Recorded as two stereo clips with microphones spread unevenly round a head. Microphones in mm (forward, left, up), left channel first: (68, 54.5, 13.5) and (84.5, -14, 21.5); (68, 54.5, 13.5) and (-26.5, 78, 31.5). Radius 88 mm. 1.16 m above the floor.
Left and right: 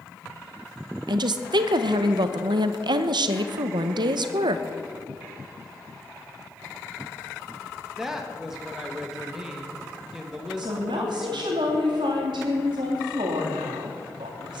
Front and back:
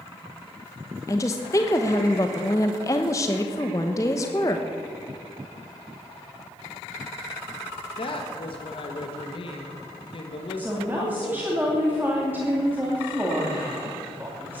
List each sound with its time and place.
1.1 s a woman speaking: 75° right, 1.0 m
8.0 s a woman speaking: 10° left, 1.4 m
10.6 s a woman speaking: 115° right, 3 m